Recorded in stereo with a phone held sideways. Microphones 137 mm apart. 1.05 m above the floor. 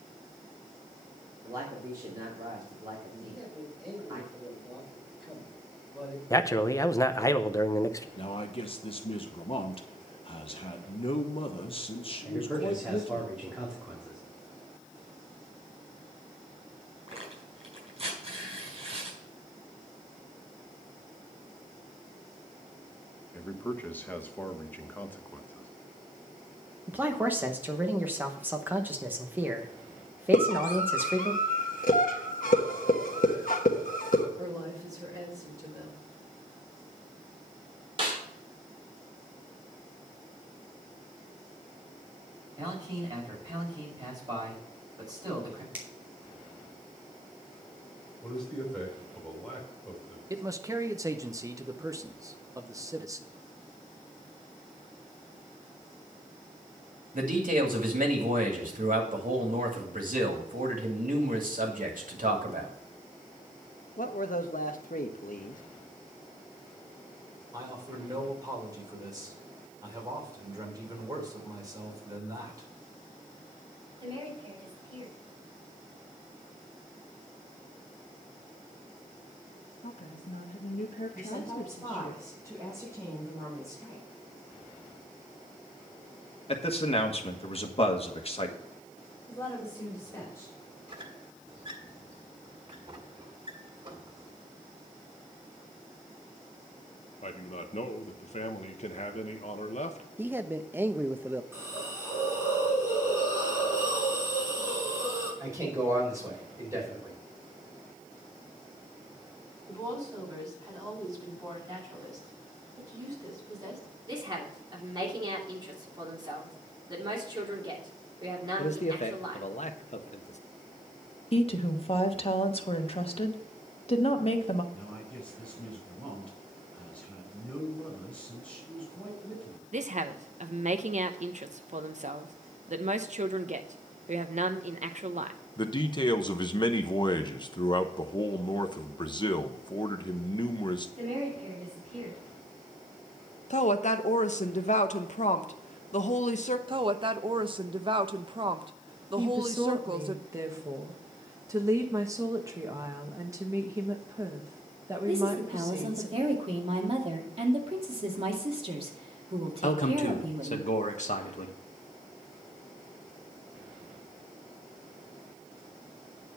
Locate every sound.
1.4 s a man speaking: 30° right (ahead or behind), 2.5 m
3.2 s a man speaking: centre (ahead or behind), 3.5 m
6.3 s a man speaking: 25° left (ahead or behind), 0.7 m
8.2 s a man speaking: 40° left (ahead or behind), 1.0 m
12.2 s a man speaking: 5° right (ahead or behind), 2.5 m
17.1 s tearing paper: 40° right (ahead or behind), 5 m
23.3 s a man speaking: 10° left (ahead or behind), 1.0 m
26.9 s a man speaking: 15° right (ahead or behind), 1.1 m
30.3 s a scream: 75° left (ahead or behind), 1.3 m
34.4 s a woman speaking: 25° right (ahead or behind), 5 m
38.0 s a snare drum: 40° right (ahead or behind), 3 m
42.6 s a man speaking: 30° right (ahead or behind), 5.5 m
45.7 s a finger snap: 10° right (ahead or behind), 2 m
48.2 s a man speaking: 5° left (ahead or behind), 4 m
50.3 s a man speaking: 25° right (ahead or behind), 0.8 m
57.1 s a man speaking: 70° right (ahead or behind), 2.5 m
64.0 s a man speaking: 70° left (ahead or behind), 1.1 m
67.5 s a man speaking: 25° right (ahead or behind), 3 m
74.0 s a woman speaking: 35° right (ahead or behind), 6 m
79.8 s a woman speaking: 70° left (ahead or behind), 1.4 m
81.2 s a woman speaking: 20° right (ahead or behind), 5 m
86.5 s a man speaking: 45° left (ahead or behind), 1.4 m
89.3 s a woman speaking: 20° left (ahead or behind), 3 m
90.9 s a squeak: 35° right (ahead or behind), 2 m
97.2 s a man speaking: 50° left (ahead or behind), 1.1 m
100.2 s a man speaking: 15° right (ahead or behind), 0.6 m
101.5 s a hiss: 15° right (ahead or behind), 5 m
105.4 s a man speaking: 20° right (ahead or behind), 5 m
109.7 s a woman speaking: 25° right (ahead or behind), 6.5 m
114.1 s a woman speaking: 30° right (ahead or behind), 3 m
118.6 s a man speaking: 55° left (ahead or behind), 0.9 m
121.3 s a woman speaking: 45° left (ahead or behind), 1.0 m
124.7 s a man speaking: 10° left (ahead or behind), 4.5 m
129.7 s a woman speaking: 55° right (ahead or behind), 0.8 m
135.6 s a man speaking: 30° left (ahead or behind), 0.9 m
141.0 s a woman speaking: 50° right (ahead or behind), 4 m
143.5 s a woman speaking: 55° left (ahead or behind), 0.8 m
146.7 s a woman speaking: 35° right (ahead or behind), 0.7 m
149.2 s a woman speaking: 20° right (ahead or behind), 1.3 m
155.1 s a woman speaking: 40° right (ahead or behind), 2 m
159.6 s a man speaking: 60° left (ahead or behind), 1.4 m